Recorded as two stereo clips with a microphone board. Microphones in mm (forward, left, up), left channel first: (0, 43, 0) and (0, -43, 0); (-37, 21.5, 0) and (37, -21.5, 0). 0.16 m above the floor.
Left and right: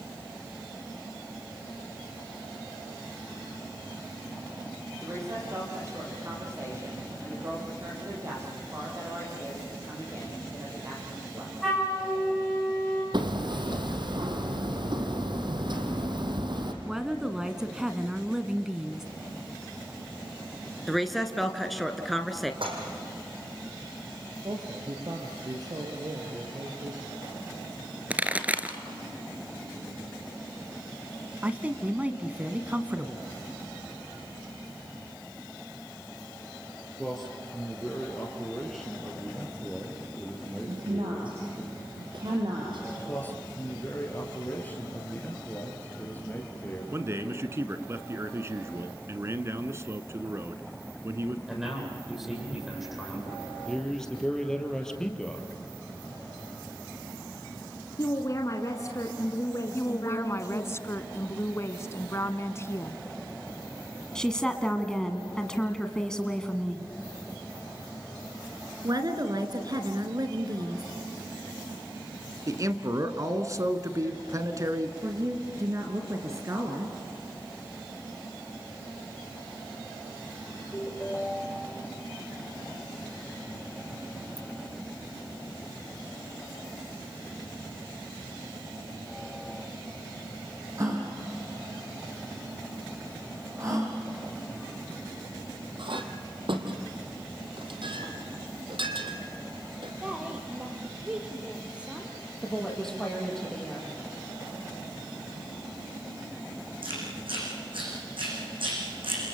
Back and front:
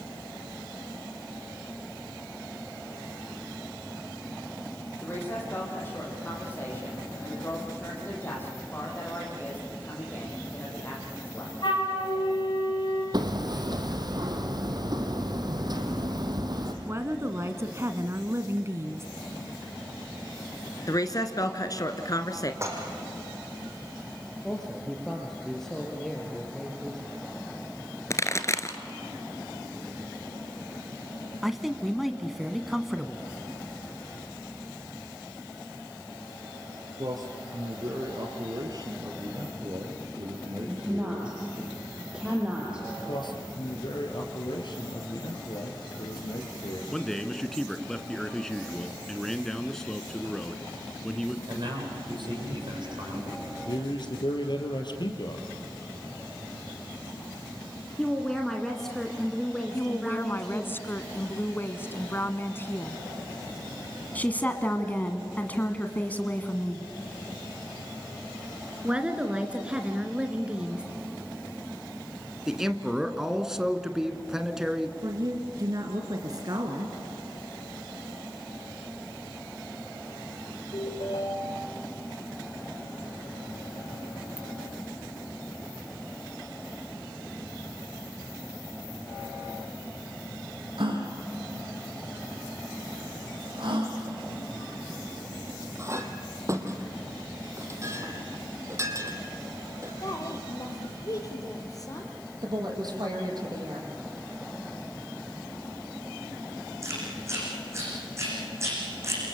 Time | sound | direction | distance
5.0 | a woman speaking | 145° right | 8 m
11.6 | a flute | straight behind | 7.5 m
13.1 | hammering | 65° right | 2.5 m
16.8 | a woman speaking | 10° right | 1.2 m
20.9 | a woman speaking | straight behind | 1.8 m
22.6 | dishes clattering | 90° right | 5 m
24.4 | a man speaking | 125° right | 3.5 m
28.1 | a pop | 160° right | 1.4 m
31.4 | a man speaking | 115° right | 1.2 m
37.0 | a man speaking | 5° left | 3 m
40.7 | a woman speaking | 110° right | 5.5 m
43.1 | a man speaking | 155° left | 3 m
46.9 | a man speaking | 130° right | 1.3 m
51.5 | a man speaking | 5° right | 7 m
53.6 | a man speaking | 170° left | 3.5 m
58.0 | a woman speaking | 65° left | 1.4 m
59.7 | a woman speaking | 110° left | 1.2 m
64.2 | a woman speaking | 155° left | 1.6 m
68.8 | a woman speaking | 105° right | 2.5 m
72.5 | a man speaking | 110° right | 1.7 m
75.0 | a woman speaking | 50° right | 2 m
80.7 | a ringtone | 170° left | 8 m
84.4 | a ringtone | 55° left | 6 m
90.8 | a gasp | 40° right | 7 m
95.8 | a clink | 85° right | 3 m
100.0 | a woman speaking | 165° right | 4 m
102.4 | a woman speaking | 5° left | 6 m
106.8 | chewing | 85° right | 9.5 m